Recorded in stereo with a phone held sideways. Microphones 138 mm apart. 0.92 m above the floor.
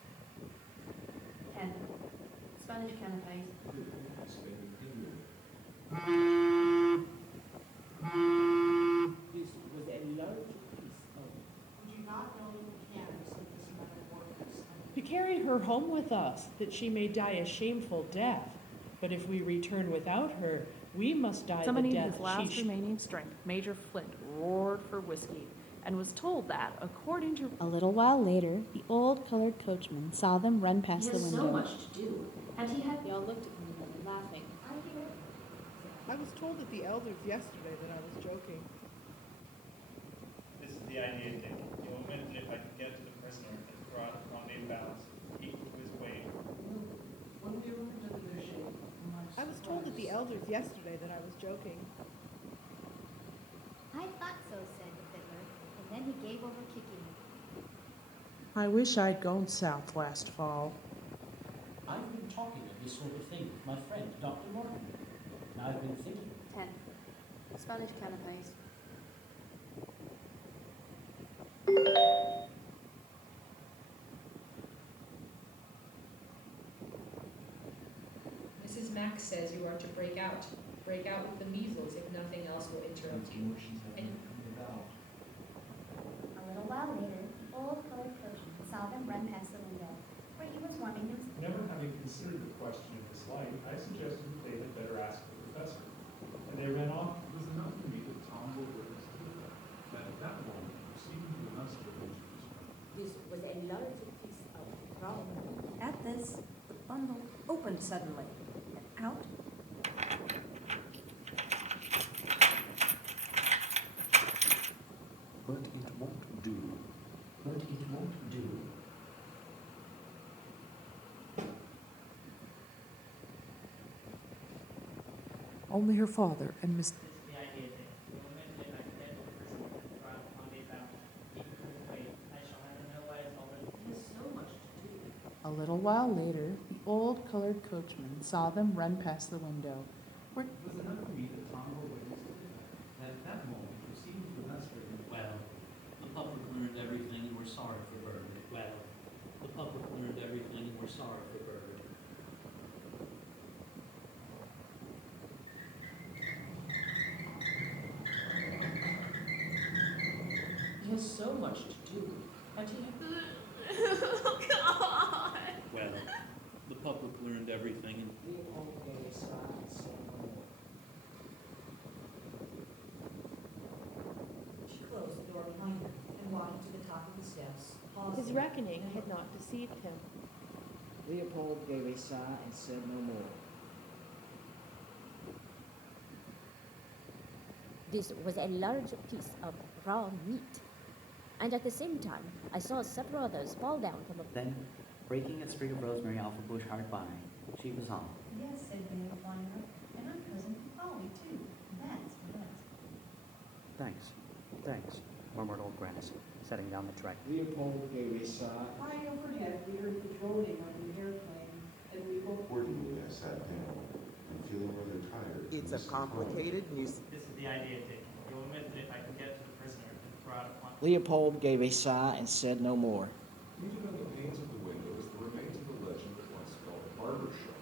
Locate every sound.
1.5 s a woman speaking: 10° right (ahead or behind), 5.5 m
3.6 s a man speaking: 20° right (ahead or behind), 7.5 m
5.9 s a phone buzzing: 5° right (ahead or behind), 1.2 m
9.3 s a woman speaking: 50° right (ahead or behind), 2 m
11.8 s a woman speaking: 35° right (ahead or behind), 8.5 m
15.0 s a woman speaking: 50° left (ahead or behind), 1.3 m
21.6 s a woman speaking: 10° left (ahead or behind), 1.0 m
27.6 s a woman speaking: 40° left (ahead or behind), 0.5 m
31.0 s a woman speaking: 10° right (ahead or behind), 9 m
33.0 s a woman speaking: 40° left (ahead or behind), 2.5 m
34.6 s a woman speaking: 20° left (ahead or behind), 8 m
36.1 s a woman speaking: 60° left (ahead or behind), 0.9 m
40.6 s a man speaking: 65° left (ahead or behind), 5.5 m
46.5 s a man speaking: 25° left (ahead or behind), 7 m
49.4 s a woman speaking: 55° left (ahead or behind), 1.0 m
53.9 s a woman speaking: centre (ahead or behind), 1.8 m
58.5 s a woman speaking: 25° left (ahead or behind), 0.9 m
61.9 s a man speaking: 35° right (ahead or behind), 5 m
66.5 s a woman speaking: 20° left (ahead or behind), 1.9 m
71.7 s a ringtone: 25° left (ahead or behind), 0.6 m
78.6 s a woman speaking: 75° left (ahead or behind), 4.5 m
83.1 s a man speaking: centre (ahead or behind), 9.5 m
86.4 s a woman speaking: 10° right (ahead or behind), 4.5 m
91.4 s a man speaking: 35° left (ahead or behind), 5.5 m
97.2 s a man speaking: 30° right (ahead or behind), 8 m
102.9 s a woman speaking: 20° left (ahead or behind), 3.5 m
105.8 s a woman speaking: 15° right (ahead or behind), 2 m
109.8 s keys jangling: 50° right (ahead or behind), 0.7 m
115.5 s a man speaking: 25° left (ahead or behind), 1.6 m
117.4 s a man speaking: 30° right (ahead or behind), 9 m
121.4 s a snare drum: 55° right (ahead or behind), 3.5 m
125.7 s a woman speaking: 20° left (ahead or behind), 0.5 m
127.0 s a man speaking: 5° right (ahead or behind), 7 m
133.8 s a woman speaking: 5° left (ahead or behind), 9.5 m
135.4 s a woman speaking: 30° left (ahead or behind), 1.1 m
140.5 s a man speaking: 15° left (ahead or behind), 6.5 m
145.1 s a man speaking: 35° left (ahead or behind), 6 m
148.5 s a man speaking: 45° left (ahead or behind), 3 m
155.5 s a squeak: 45° left (ahead or behind), 3.5 m
160.8 s a woman speaking: 35° right (ahead or behind), 4.5 m
163.0 s crying: 20° right (ahead or behind), 2 m
165.7 s a man speaking: 65° right (ahead or behind), 2 m
168.2 s a man speaking: 35° right (ahead or behind), 7 m
174.7 s a man speaking: 50° right (ahead or behind), 4.5 m
178.2 s a woman speaking: 55° left (ahead or behind), 1.4 m
181.1 s a man speaking: 65° right (ahead or behind), 1.0 m
187.9 s a woman speaking: 25° right (ahead or behind), 0.8 m
194.3 s a man speaking: 10° left (ahead or behind), 2.5 m
198.3 s a woman speaking: 20° right (ahead or behind), 7 m
203.8 s a man speaking: 25° right (ahead or behind), 1.0 m
207.2 s a man speaking: 55° right (ahead or behind), 2 m
208.8 s a woman speaking: 35° right (ahead or behind), 9 m
212.5 s a man speaking: 30° left (ahead or behind), 6.5 m
215.5 s a woman speaking: 25° left (ahead or behind), 0.8 m
217.1 s a man speaking: 15° right (ahead or behind), 7 m
220.8 s a man speaking: 45° right (ahead or behind), 0.8 m
223.6 s a man speaking: 30° right (ahead or behind), 7 m